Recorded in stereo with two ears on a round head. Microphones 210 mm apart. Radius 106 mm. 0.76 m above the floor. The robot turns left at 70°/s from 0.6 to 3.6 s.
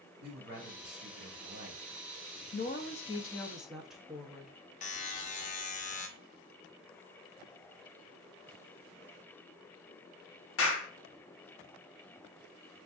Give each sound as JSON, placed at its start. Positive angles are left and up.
{"t": 0.2, "sound": "a man speaking", "azimuth_deg": -55, "distance_m": 1.5}
{"t": 2.5, "sound": "a woman speaking", "azimuth_deg": 75, "distance_m": 0.8}
{"t": 4.8, "sound": "a buzzer", "side_deg": 35, "distance_m": 0.9}
{"t": 10.6, "sound": "a clap", "side_deg": 60, "distance_m": 1.4}